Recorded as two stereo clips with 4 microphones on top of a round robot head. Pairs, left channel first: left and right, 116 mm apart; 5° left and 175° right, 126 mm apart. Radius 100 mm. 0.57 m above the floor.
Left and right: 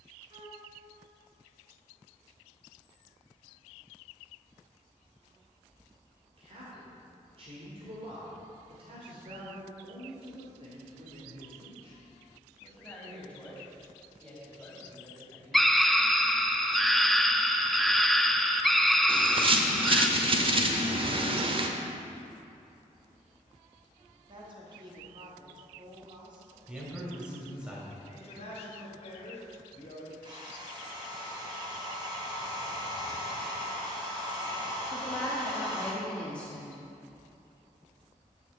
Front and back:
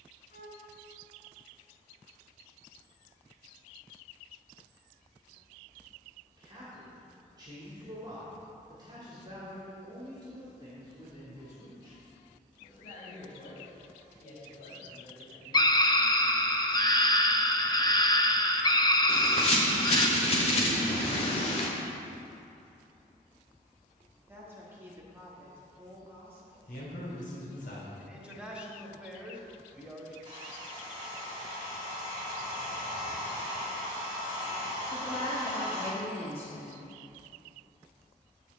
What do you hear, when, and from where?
0.3 s a flute: 40° right, 2.5 m
6.4 s a man speaking: 120° right, 1.8 m
12.6 s a man speaking: 10° left, 3 m
15.5 s a scream: 5° left, 0.7 m
19.1 s a bird: 45° right, 0.8 m
24.3 s a woman speaking: 110° right, 1.5 m
26.7 s a man speaking: 10° right, 2.5 m
28.0 s a man speaking: 105° left, 1.7 m
30.2 s a hair dryer: 130° right, 1.7 m
34.9 s a woman speaking: 15° left, 1.4 m